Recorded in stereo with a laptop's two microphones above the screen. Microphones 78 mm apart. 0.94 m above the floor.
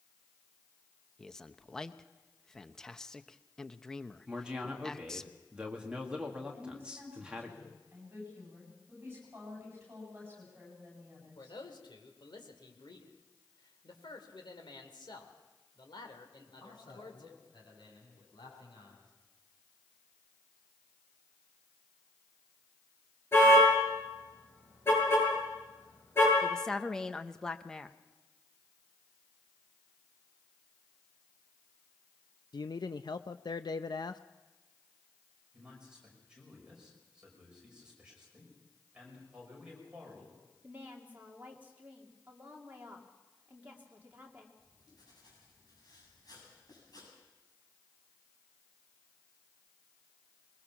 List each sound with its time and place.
1.2 s a man speaking: 5° left (ahead or behind), 0.9 m
4.3 s a man speaking: 10° right (ahead or behind), 1.8 m
6.5 s a woman speaking: 25° right (ahead or behind), 8.5 m
11.4 s a man speaking: 80° left, 2.5 m
16.5 s a man speaking: 85° left, 7.5 m
23.3 s a car horn: 30° left (ahead or behind), 7.5 m
26.4 s a woman speaking: 10° left (ahead or behind), 0.7 m
32.5 s a man speaking: 65° left (ahead or behind), 0.5 m
35.5 s a man speaking: 10° right (ahead or behind), 5.5 m
40.6 s a woman speaking: 25° right (ahead or behind), 2.5 m
44.6 s writing: 55° left (ahead or behind), 7.5 m